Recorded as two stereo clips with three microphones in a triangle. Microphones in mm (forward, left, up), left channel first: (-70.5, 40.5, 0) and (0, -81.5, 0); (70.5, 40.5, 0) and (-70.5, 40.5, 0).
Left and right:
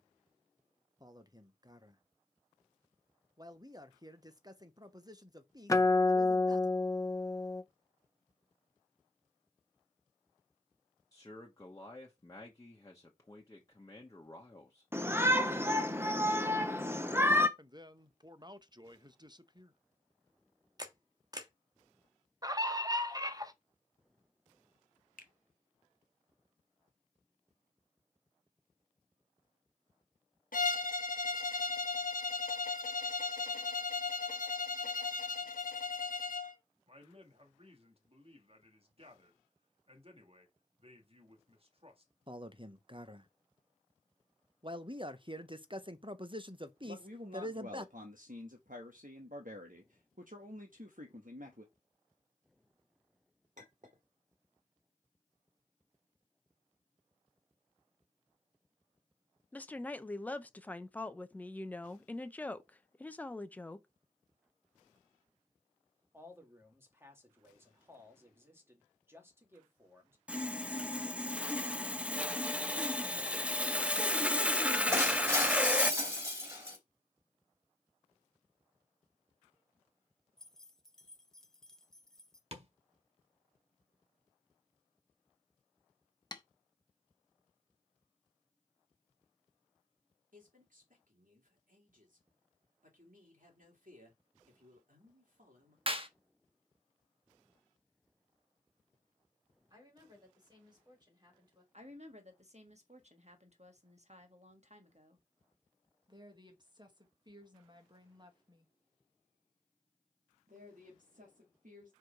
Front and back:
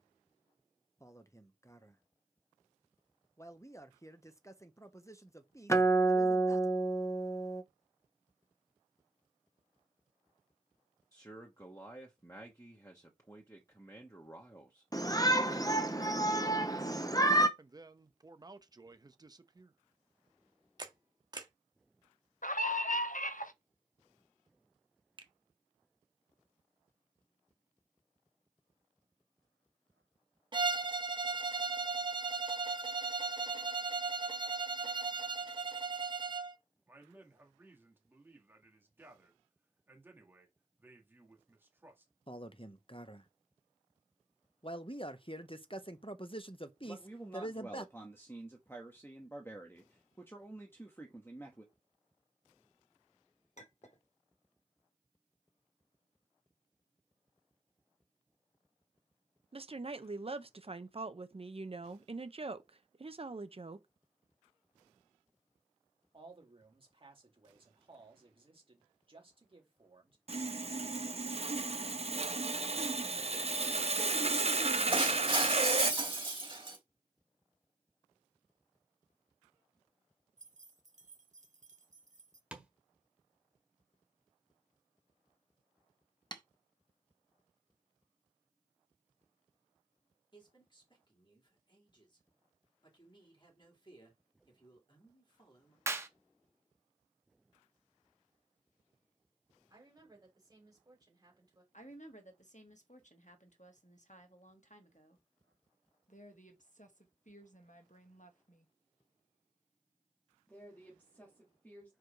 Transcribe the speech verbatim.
followed him Gara. While we are here discussing propositions of peace, there isn't that. Sir Goliath Maggie has appointed Commander Riles. And then poor Mountjoy has disappeared. My men have reason to believe that it is gathered, and anyway, they view with mistrust. Followed him Gara. While we are here discussing propositions of peace, but we will not there is dwell a upon the scenes of piracy and barbarity, which are only too frequently met with. Mister Knightley loves to find fault with me, you know, in a joke. It is all a joke. All the rooms, passageways, and halls existed just to give form to... He's been expecting you for ages, but you need have no fear if you will only follow my... I remember that the same misfortune happened to us. I remember that the same misfortune happened to us in this hive a long time ago. There the obsessive fears in my brain left me. There the obsessive fears...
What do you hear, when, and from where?
1.0 s a man speaking: 40° right, 0.7 m
5.7 s a guitar: 65° left, 0.6 m
11.1 s a man speaking: 60° left, 1.1 m
14.9 s a shout: 10° right, 0.5 m
17.6 s a man speaking: 120° right, 0.6 m
20.8 s a camera shutter: 120° right, 1.1 m
22.4 s a scream: straight ahead, 0.6 m
25.2 s a finger snap: 125° left, 1.0 m
30.5 s a violin: 125° left, 0.8 m
36.9 s a man speaking: 105° right, 1.9 m
42.3 s a man speaking: 25° right, 0.6 m
46.9 s a man speaking: 75° right, 1.1 m
53.6 s a clink: 30° right, 1.9 m
59.5 s a woman speaking: 165° right, 0.7 m
66.1 s a man speaking: 130° right, 2 m
70.3 s sawing: 140° right, 0.6 m
74.9 s breaking glass: 130° right, 3.5 m
80.4 s keys jangling: 155° right, 0.9 m
82.5 s tapping: 100° right, 1.3 m
86.3 s tapping: 60° left, 0.9 m
90.3 s a man speaking: 55° right, 2.5 m
95.9 s a clap: 110° right, 0.9 m
99.7 s a woman speaking: 120° right, 3.5 m
101.7 s a woman speaking: 25° right, 1.3 m
106.1 s a woman speaking: 5° right, 1.3 m
110.5 s a woman speaking: 75° right, 1.9 m